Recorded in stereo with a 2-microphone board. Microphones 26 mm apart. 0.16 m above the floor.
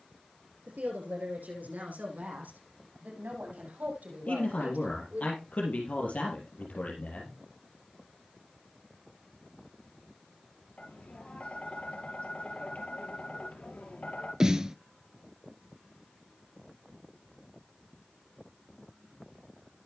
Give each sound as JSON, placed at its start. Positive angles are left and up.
{"t": 0.7, "sound": "a woman speaking", "side_deg": -80, "distance_m": 8.0}
{"t": 4.3, "sound": "a man speaking", "side_deg": 65, "distance_m": 3.5}
{"t": 10.8, "sound": "tapping", "side_deg": 60, "distance_m": 4.0}
{"t": 14.4, "sound": "a snare drum", "side_deg": -25, "distance_m": 0.5}